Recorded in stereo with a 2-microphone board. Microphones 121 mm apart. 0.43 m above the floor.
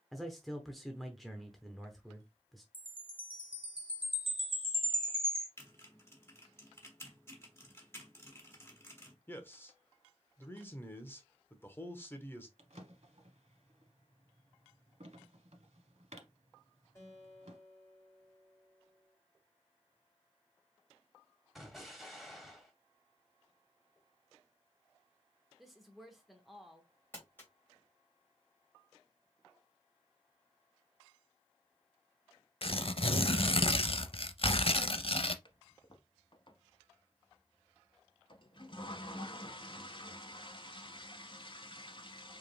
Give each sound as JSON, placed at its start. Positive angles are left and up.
{"t": 0.1, "sound": "a man speaking", "side_deg": 0, "distance_m": 0.8}
{"t": 2.7, "sound": "a chime", "side_deg": -50, "distance_m": 1.7}
{"t": 5.6, "sound": "typing on a keyboard", "side_deg": 20, "distance_m": 1.2}
{"t": 9.3, "sound": "a man speaking", "side_deg": 20, "distance_m": 1.0}
{"t": 12.6, "sound": "a drawer", "side_deg": -65, "distance_m": 0.8}
{"t": 16.9, "sound": "a guitar", "side_deg": 20, "distance_m": 3.0}
{"t": 21.6, "sound": "an explosion", "side_deg": 0, "distance_m": 1.2}
{"t": 25.6, "sound": "a woman speaking", "side_deg": 0, "distance_m": 0.8}
{"t": 27.1, "sound": "crumpling", "side_deg": 20, "distance_m": 2.5}
{"t": 32.6, "sound": "tearing paper", "side_deg": 50, "distance_m": 0.5}
{"t": 35.5, "sound": "a toilet flushing", "side_deg": 45, "distance_m": 0.7}